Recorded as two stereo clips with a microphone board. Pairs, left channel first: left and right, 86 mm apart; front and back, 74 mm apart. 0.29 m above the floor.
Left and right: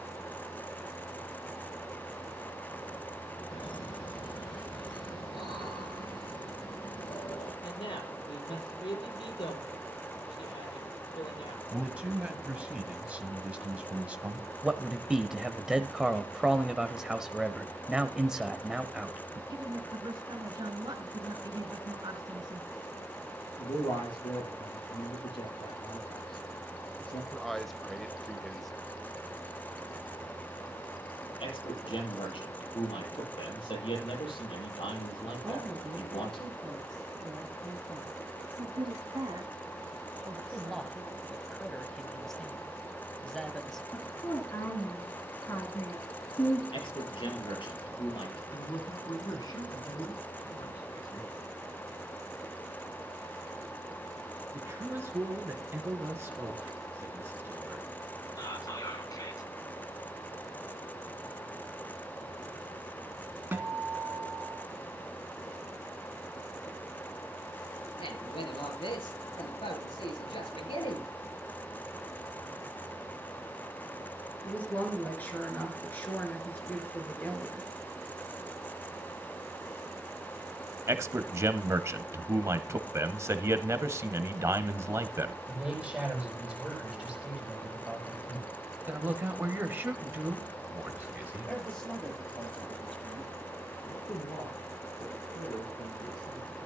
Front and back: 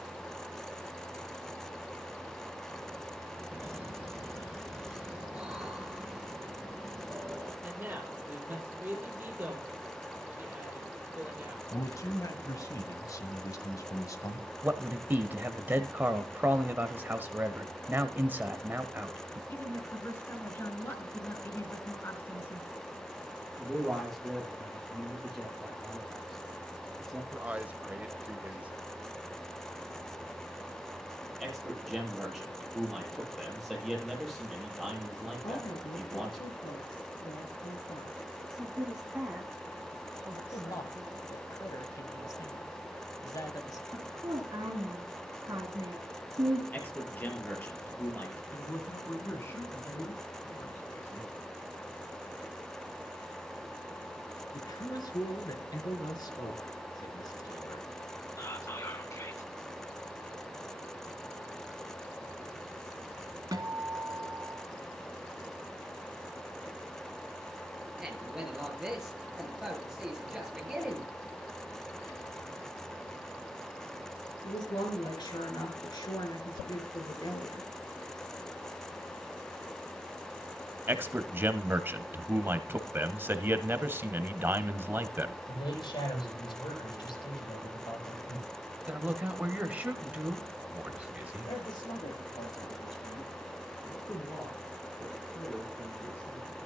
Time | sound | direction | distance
3.5 | laughter | 110° left | 4.5 m
7.6 | a woman speaking | 110° left | 6.5 m
11.7 | a man speaking | 20° right | 2 m
14.6 | a man speaking | 165° right | 0.9 m
19.5 | a woman speaking | 55° right | 3.5 m
23.6 | a man speaking | 90° left | 6 m
27.3 | a man speaking | 175° left | 0.9 m
31.4 | a man speaking | 90° left | 7.5 m
35.4 | a woman speaking | 5° left | 4.5 m
38.3 | a woman speaking | 110° right | 2.0 m
40.3 | a man speaking | 5° left | 1.4 m
43.9 | a woman speaking | 140° left | 3 m
46.7 | a man speaking | 70° left | 5.5 m
48.5 | a man speaking | 55° left | 3 m
54.5 | a man speaking | 30° right | 3.5 m
58.4 | whispering | 45° left | 2.5 m
63.5 | a guitar | 150° right | 1.4 m
68.0 | a man speaking | 100° left | 6.5 m
74.4 | a woman speaking | 20° left | 5 m
80.9 | a man speaking | 130° right | 1.3 m
85.5 | a man speaking | 10° right | 9 m
88.9 | a man speaking | 125° right | 1.7 m
91.5 | a man speaking | 10° left | 5.5 m
93.8 | a man speaking | 60° left | 5.5 m